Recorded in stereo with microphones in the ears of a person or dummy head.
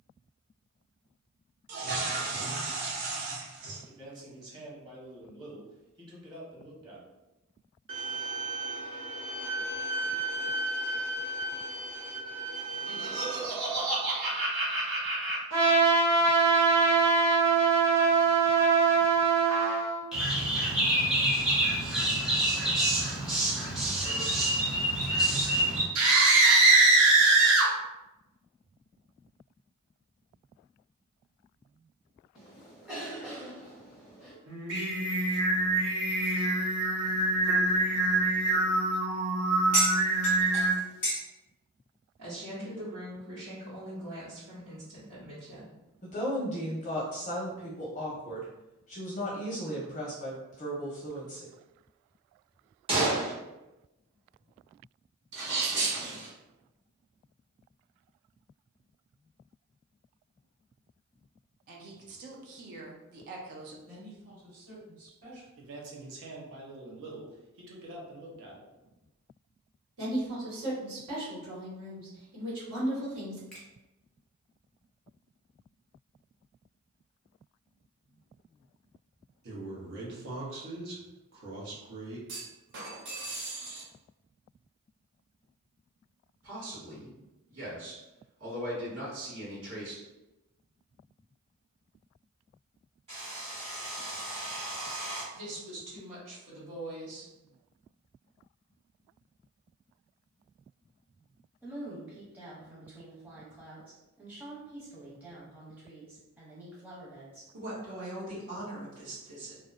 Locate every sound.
1.7 s a toilet flushing: 55° right (ahead or behind), 0.6 m
3.9 s a man speaking: 20° right (ahead or behind), 1.1 m
7.9 s a violin: 40° right (ahead or behind), 0.7 m
12.9 s laughter: 60° right (ahead or behind), 1.7 m
15.5 s a trumpet: 75° right (ahead or behind), 1.2 m
20.1 s a bird: centre (ahead or behind), 0.7 m
25.9 s a scream: 70° right (ahead or behind), 1.1 m
32.4 s a cough: centre (ahead or behind), 0.6 m
34.5 s singing: 70° right (ahead or behind), 1.0 m
39.7 s cutlery clinking: 10° left (ahead or behind), 1.0 m
42.2 s a woman speaking: 80° right, 1.1 m
46.0 s a woman speaking: 30° left (ahead or behind), 0.6 m
52.9 s a gunshot: 30° right (ahead or behind), 0.6 m
55.3 s a sneeze: 85° right, 1.8 m
61.7 s a woman speaking: 45° right (ahead or behind), 0.6 m
63.9 s a woman speaking: 70° right (ahead or behind), 1.9 m
65.6 s a man speaking: 65° right (ahead or behind), 0.9 m
70.0 s a woman speaking: 80° right, 1.4 m
73.5 s a finger snap: 10° left (ahead or behind), 0.6 m
79.4 s a man speaking: 70° right (ahead or behind), 1.1 m
82.3 s a clunk: 40° right (ahead or behind), 0.5 m
86.4 s a man speaking: 85° right, 1.7 m
93.1 s a hair dryer: 35° right (ahead or behind), 1.0 m
95.3 s a woman speaking: 35° right (ahead or behind), 1.4 m
101.6 s a woman speaking: 10° right (ahead or behind), 0.8 m
107.5 s a woman speaking: 60° right (ahead or behind), 1.1 m